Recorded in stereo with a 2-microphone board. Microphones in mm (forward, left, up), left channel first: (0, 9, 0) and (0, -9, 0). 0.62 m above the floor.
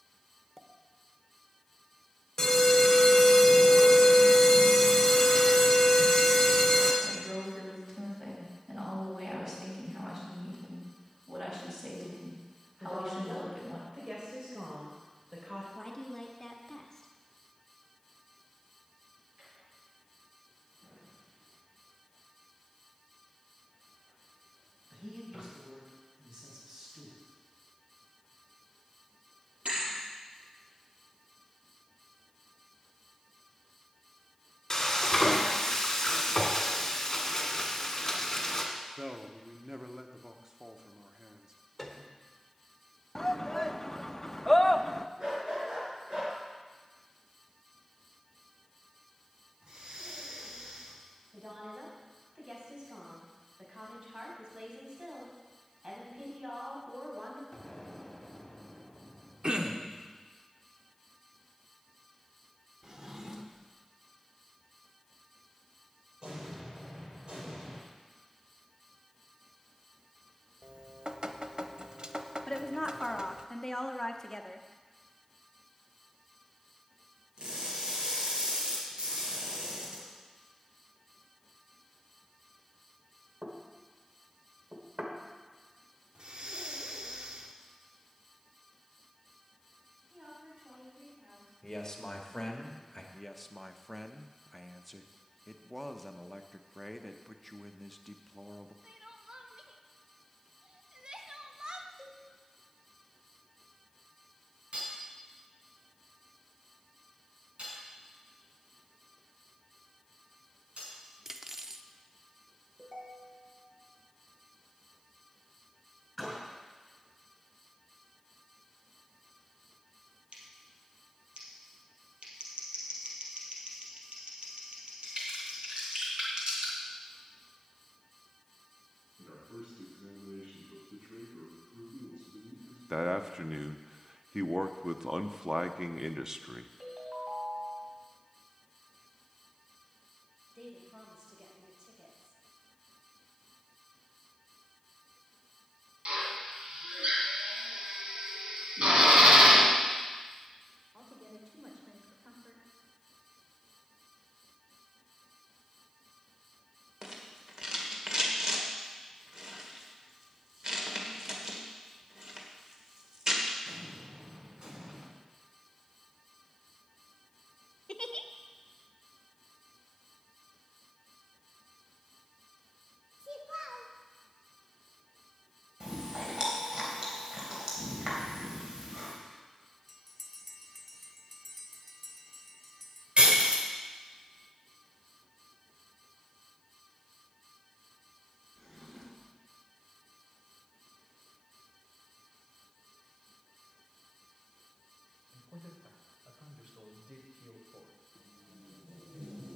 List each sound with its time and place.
0.6 s a pop: 15° right (ahead or behind), 1.0 m
2.4 s an alarm: 25° left (ahead or behind), 2.5 m
7.0 s a woman speaking: 25° right (ahead or behind), 4.5 m
12.8 s a woman speaking: 45° right (ahead or behind), 3 m
15.8 s a woman speaking: 25° left (ahead or behind), 1.3 m
19.4 s a drawer: 65° right (ahead or behind), 5 m
24.9 s a man speaking: 30° right (ahead or behind), 4.5 m
29.6 s a thud: 80° right, 5.5 m
34.7 s frying: 30° left (ahead or behind), 1.7 m
38.8 s a man speaking: 25° right (ahead or behind), 0.9 m
41.8 s a piano: centre (ahead or behind), 1.1 m
43.1 s a shout: 15° left (ahead or behind), 0.5 m
45.2 s a dog barking: 40° right (ahead or behind), 4 m
49.6 s breathing: 45° right (ahead or behind), 2 m
51.3 s a woman speaking: 50° right (ahead or behind), 3.5 m
57.5 s an explosion: 15° left (ahead or behind), 1.6 m
59.4 s throat clearing: 60° right (ahead or behind), 1.0 m
62.8 s a drawer: 35° right (ahead or behind), 0.9 m
66.2 s an explosion: 55° right (ahead or behind), 5.5 m
70.6 s dripping: 50° right (ahead or behind), 0.6 m
72.5 s a woman speaking: 25° left (ahead or behind), 0.9 m
77.4 s crushing: 45° right (ahead or behind), 6.5 m
83.4 s knocking: 70° right (ahead or behind), 1.6 m
86.2 s breathing: 55° right (ahead or behind), 1.0 m
90.1 s a woman speaking: 65° right (ahead or behind), 5 m
91.6 s a man speaking: 30° left (ahead or behind), 1.4 m
93.1 s a man speaking: centre (ahead or behind), 0.7 m
98.8 s crying: 50° right (ahead or behind), 0.8 m
102.0 s a cowbell: 10° right (ahead or behind), 2 m
104.7 s hammering: 85° right, 4.5 m
111.2 s cutlery clinking: 30° right (ahead or behind), 0.5 m
112.8 s a ringtone: 45° right (ahead or behind), 4 m
116.2 s a door slam: 5° left (ahead or behind), 5 m
120.3 s scissors: 80° right, 2.5 m
125.0 s a crack: 50° right (ahead or behind), 4 m
129.2 s a man speaking: 65° right (ahead or behind), 5 m
132.9 s a man speaking: 30° right (ahead or behind), 0.6 m
136.8 s a ringtone: 35° right (ahead or behind), 2.5 m
140.6 s a woman speaking: 35° right (ahead or behind), 3 m
146.1 s a drill: 70° right (ahead or behind), 2.5 m
150.9 s a woman speaking: 35° right (ahead or behind), 2.5 m
157.0 s a rattle: 30° right (ahead or behind), 1.7 m
163.7 s an explosion: 45° right (ahead or behind), 2 m
167.9 s a giggle: 55° left (ahead or behind), 0.6 m
173.2 s a child speaking: 35° right (ahead or behind), 1.3 m
175.8 s chewing: 35° right (ahead or behind), 3 m
179.9 s a bell: 5° right (ahead or behind), 0.7 m
183.2 s breaking glass: 80° right, 1.4 m
188.6 s a drawer: 15° right (ahead or behind), 3 m
195.3 s a man speaking: 75° right (ahead or behind), 2 m
198.2 s tape being pulled: 55° right (ahead or behind), 2.0 m